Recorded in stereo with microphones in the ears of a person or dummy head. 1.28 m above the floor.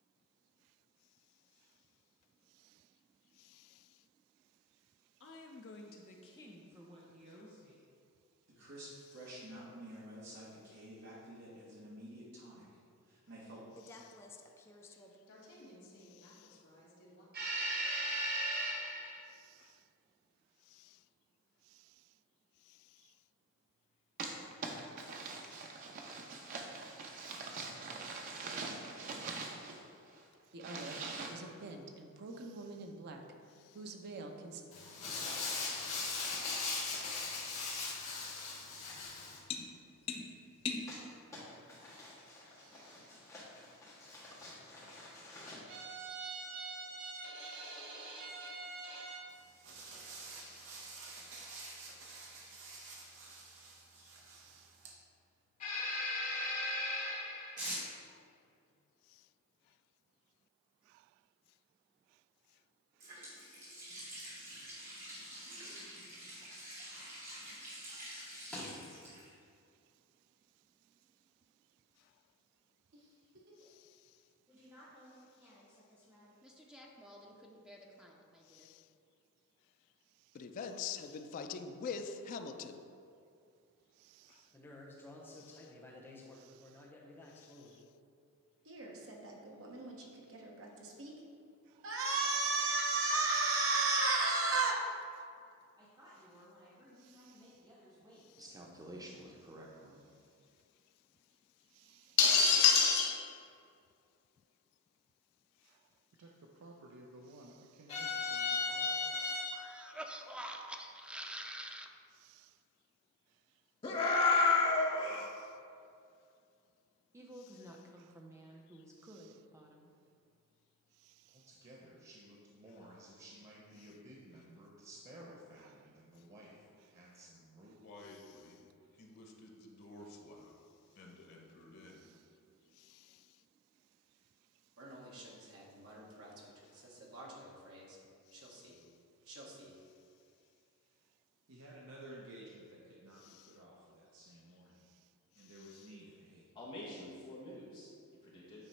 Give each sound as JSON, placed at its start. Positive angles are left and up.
{"t": 5.2, "sound": "a woman speaking", "side_deg": 65, "distance_m": 1.1}
{"t": 8.5, "sound": "a man speaking", "side_deg": -60, "distance_m": 2.0}
{"t": 13.8, "sound": "a woman speaking", "side_deg": 15, "distance_m": 0.5}
{"t": 15.3, "sound": "a woman speaking", "side_deg": 85, "distance_m": 2.5}
{"t": 17.3, "sound": "an alarm", "side_deg": -45, "distance_m": 1.3}
{"t": 24.2, "sound": "crumpling", "side_deg": -50, "distance_m": 0.7}
{"t": 30.5, "sound": "a woman speaking", "side_deg": -60, "distance_m": 0.8}
{"t": 34.7, "sound": "crumpling", "side_deg": 35, "distance_m": 1.2}
{"t": 39.5, "sound": "tapping", "side_deg": 35, "distance_m": 0.7}
{"t": 40.9, "sound": "crumpling", "side_deg": 15, "distance_m": 1.6}
{"t": 45.7, "sound": "a violin", "side_deg": -75, "distance_m": 1.6}
{"t": 49.3, "sound": "crumpling", "side_deg": -75, "distance_m": 1.0}
{"t": 55.6, "sound": "an alarm", "side_deg": 40, "distance_m": 1.2}
{"t": 57.6, "sound": "tape being pulled", "side_deg": -40, "distance_m": 1.5}
{"t": 63.0, "sound": "a running tap", "side_deg": -50, "distance_m": 2.5}
{"t": 68.5, "sound": "a thud", "side_deg": 10, "distance_m": 1.2}
{"t": 72.9, "sound": "a giggle", "side_deg": -65, "distance_m": 1.3}
{"t": 74.5, "sound": "a woman speaking", "side_deg": -10, "distance_m": 1.2}
{"t": 76.4, "sound": "a woman speaking", "side_deg": -5, "distance_m": 0.6}
{"t": 80.3, "sound": "a man speaking", "side_deg": 50, "distance_m": 0.5}
{"t": 84.5, "sound": "a man speaking", "side_deg": 10, "distance_m": 0.8}
{"t": 88.7, "sound": "a woman speaking", "side_deg": -70, "distance_m": 1.2}
{"t": 91.8, "sound": "a shout", "side_deg": -70, "distance_m": 1.2}
{"t": 95.8, "sound": "a woman speaking", "side_deg": -20, "distance_m": 1.4}
{"t": 98.4, "sound": "a man speaking", "side_deg": -20, "distance_m": 0.7}
{"t": 102.2, "sound": "breaking glass", "side_deg": 65, "distance_m": 1.9}
{"t": 106.1, "sound": "a man speaking", "side_deg": -85, "distance_m": 0.6}
{"t": 107.9, "sound": "a violin", "side_deg": 35, "distance_m": 1.1}
{"t": 109.5, "sound": "a cough", "side_deg": -5, "distance_m": 0.5}
{"t": 113.8, "sound": "a scream", "side_deg": 30, "distance_m": 0.6}
{"t": 117.1, "sound": "a woman speaking", "side_deg": -15, "distance_m": 0.7}
{"t": 121.3, "sound": "a man speaking", "side_deg": -35, "distance_m": 1.0}
{"t": 127.8, "sound": "a man speaking", "side_deg": 65, "distance_m": 1.2}
{"t": 134.8, "sound": "a man speaking", "side_deg": -75, "distance_m": 1.7}
{"t": 141.5, "sound": "a man speaking", "side_deg": -85, "distance_m": 0.8}
{"t": 146.6, "sound": "a man speaking", "side_deg": 30, "distance_m": 1.5}